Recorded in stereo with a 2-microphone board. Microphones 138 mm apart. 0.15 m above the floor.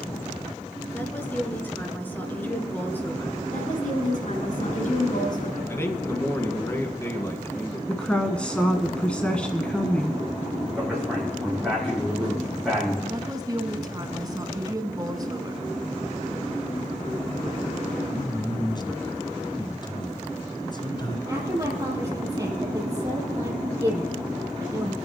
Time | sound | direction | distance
0.9 | a woman speaking | 15° left (ahead or behind) | 2.5 m
3.5 | a woman speaking | 70° left (ahead or behind) | 4.5 m
5.7 | a man speaking | 20° left (ahead or behind) | 1.7 m
7.9 | a woman speaking | 10° left (ahead or behind) | 1.3 m
10.8 | a man speaking | centre (ahead or behind) | 7.5 m
13.1 | a woman speaking | 30° right (ahead or behind) | 1.1 m
18.1 | a man speaking | 35° left (ahead or behind) | 1.9 m
21.3 | a woman speaking | 25° right (ahead or behind) | 4.5 m